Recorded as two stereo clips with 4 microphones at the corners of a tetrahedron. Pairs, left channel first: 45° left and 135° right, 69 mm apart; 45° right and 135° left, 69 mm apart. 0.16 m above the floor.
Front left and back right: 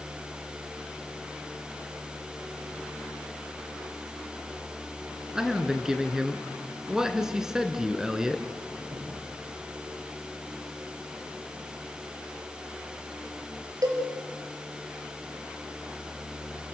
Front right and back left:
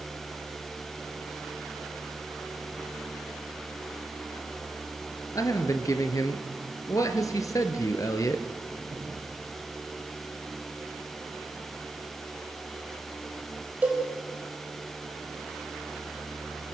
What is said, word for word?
I haven't been giving him... What has he said to you, Elliot?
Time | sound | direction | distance
5.3 | a man speaking | 55° right | 1.9 m
8.9 | knocking | 165° right | 8 m
13.8 | a cowbell | 160° right | 4 m